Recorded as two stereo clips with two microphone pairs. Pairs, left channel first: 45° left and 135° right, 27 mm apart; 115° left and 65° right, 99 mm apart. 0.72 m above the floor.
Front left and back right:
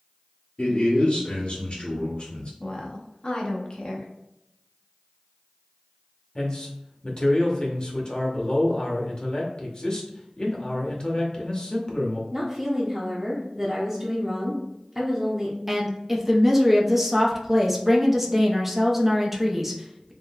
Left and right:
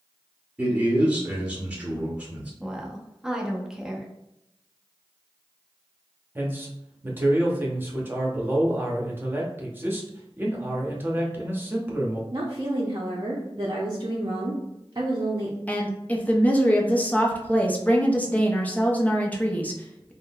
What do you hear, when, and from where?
0.6 s a man speaking: 10° left, 1.8 m
2.6 s a woman speaking: 15° left, 0.7 m
6.3 s a man speaking: 5° right, 0.9 m
12.3 s a woman speaking: 70° right, 0.6 m
15.7 s a woman speaking: 170° left, 0.6 m